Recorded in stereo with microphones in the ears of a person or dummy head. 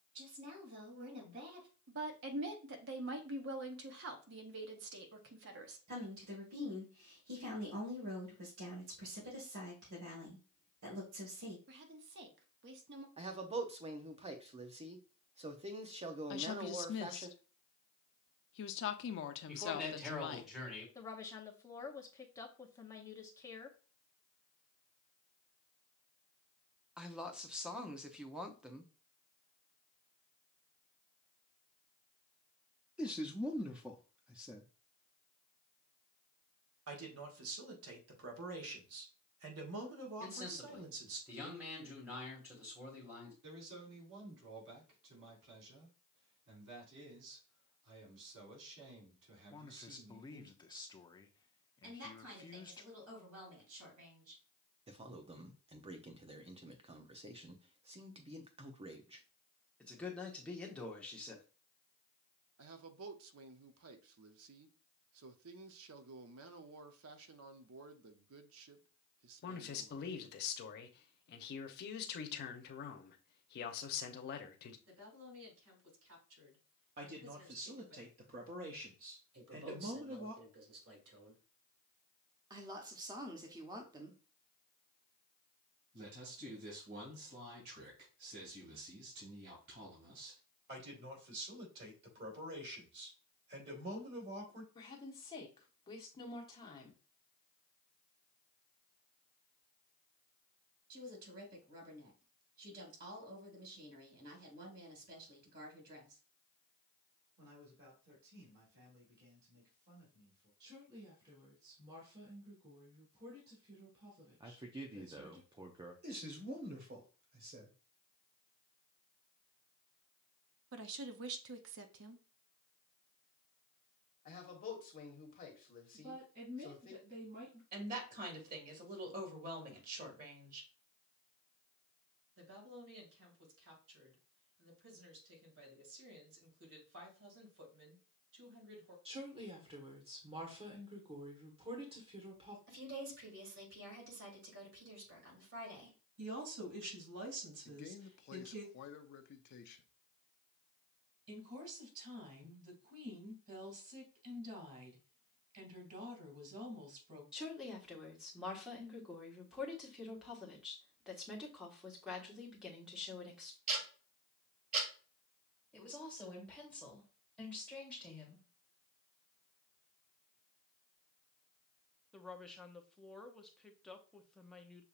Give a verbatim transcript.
Just now, though, we're in a bad... But admit that they might be willing to help the invaded state or Confederacy. Coming to the ravine, he found the only road was down its precipitous side to the valley that looked so safe. For heaven's sake, waste no more... I have a boatswain who pipes, Livesey, so things shall go in manner war fashion. He was talking more to himself than to Mike. Before that terrible journey... The rubbish on the floor was picked up with the minutest care. I have lots of songs if you want them. This is wonderful, I said. I did not facilitate the preparations, and a moment of awkward silence ensued. The young man drew nigher to the swarthy lines. There is only one drawback to my pleasure, and that is, I am so ashamed to have Boniface believed this story, and, and that kind of thing is a little overwhelming at short range. To follow them and break into their intimate conversation seemed to be an outrage. It's a good night to be indoors, she said. I have a boatswain who pipes, Livesey, so things shall go man-o'-war fashion on board the good ship Hispaniola. Boniface believed this story, and he refused to return to Rome. He also sent a letter to... The Babylonian camp was captured. I did not facilitate the preparations. And a moment of... in a business-like tone. I have lots of songs if you want them. Let us do this one sly trick, says Ulysses to Neoptolemus. I did not facilitate the preparations, and a moment of awkward... For heaven's sake, waste no more time. She was a terrific rubberneck. She jumped all over the machinery, and I had one man especially to guard her dress. When I was about thirteen, my family began to make fun of me for... Shortly afterwards, Marfa and Grigori reported to Fyodor Pavlovich. I forgive you, though, poor girl. This is wonderful, I said. But I should have wished to accept him. I have a boatswain who pipes, Livesey. But admit so that they might... And that kind of thing is a little overwhelming at short range. The Babylonian camp was captured, and the prisoners taken by the Assyrians included five thousand footmen, two hundred horsemen. Shortly afterwards, Marfa and Grigori reported to Fyodor Pavlovich. A few days previously, Pierre had decided to go to Petersburg on the Friday. He also issues licenses... To gain the place in quite a reputation. In course of time, the queen fell sick and died, and her daughter was almost broken. Shortly afterwards, Marfa and Grigori reported to Fyodor Pavlovich that Smerdyakov was gradually beginning to show an ex... It was also in pencil, and strange to him. The rubbish on the floor was picked up with the minute...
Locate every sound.
0.1 s a woman speaking: 55° right (ahead or behind), 3 m
1.9 s a woman speaking: 60° right (ahead or behind), 0.8 m
5.9 s a woman speaking: 75° right (ahead or behind), 1.4 m
11.7 s a woman speaking: 60° right (ahead or behind), 0.9 m
13.2 s a man speaking: 30° right (ahead or behind), 0.6 m
16.3 s a woman speaking: 65° left (ahead or behind), 0.6 m
19.5 s a man speaking: 5° left (ahead or behind), 1.8 m
20.9 s a woman speaking: 20° left (ahead or behind), 0.7 m
27.0 s a woman speaking: centre (ahead or behind), 0.7 m
33.0 s a man speaking: 10° right (ahead or behind), 0.5 m
36.9 s a man speaking: 75° right (ahead or behind), 1.4 m
40.2 s a man speaking: centre (ahead or behind), 1.7 m
43.4 s a man speaking: 70° right (ahead or behind), 3.5 m
49.5 s a man speaking: 25° left (ahead or behind), 0.6 m
51.8 s a woman speaking: 85° right, 3.5 m
54.9 s a man speaking: 30° right (ahead or behind), 0.7 m
59.8 s a man speaking: 10° left (ahead or behind), 1.0 m
62.6 s a man speaking: 75° right (ahead or behind), 0.7 m
69.4 s a man speaking: 50° left (ahead or behind), 0.8 m
74.9 s a woman speaking: 80° right, 3 m
77.0 s a man speaking: 45° right (ahead or behind), 0.8 m
79.3 s a man speaking: 80° right, 2.5 m
82.5 s a woman speaking: 20° right (ahead or behind), 0.8 m
85.9 s a man speaking: 55° right (ahead or behind), 3 m
90.7 s a man speaking: 55° right (ahead or behind), 2.5 m
94.8 s a woman speaking: 30° left (ahead or behind), 1.1 m
100.9 s a woman speaking: 55° right (ahead or behind), 2.5 m
107.4 s a man speaking: 60° right (ahead or behind), 2.5 m
110.6 s a woman speaking: 30° right (ahead or behind), 1.6 m
114.4 s a man speaking: 20° right (ahead or behind), 0.5 m
116.0 s a man speaking: 45° right (ahead or behind), 1.4 m
120.7 s a woman speaking: 60° right (ahead or behind), 0.6 m
124.2 s a man speaking: 45° left (ahead or behind), 1.3 m
125.9 s a woman speaking: 50° right (ahead or behind), 3 m
127.7 s a woman speaking: 45° right (ahead or behind), 2.0 m
132.4 s a woman speaking: 75° right (ahead or behind), 2 m
139.1 s a woman speaking: 25° right (ahead or behind), 1.4 m
142.7 s a woman speaking: 65° right (ahead or behind), 1.9 m
146.2 s a woman speaking: 80° right, 2.5 m
147.7 s a man speaking: 60° left (ahead or behind), 0.6 m
151.3 s a woman speaking: 50° right (ahead or behind), 2.5 m
157.3 s a woman speaking: centre (ahead or behind), 1.4 m
163.7 s ticking: 45° right (ahead or behind), 3.5 m
165.7 s a woman speaking: 10° left (ahead or behind), 1.8 m
172.1 s a woman speaking: 5° left (ahead or behind), 0.6 m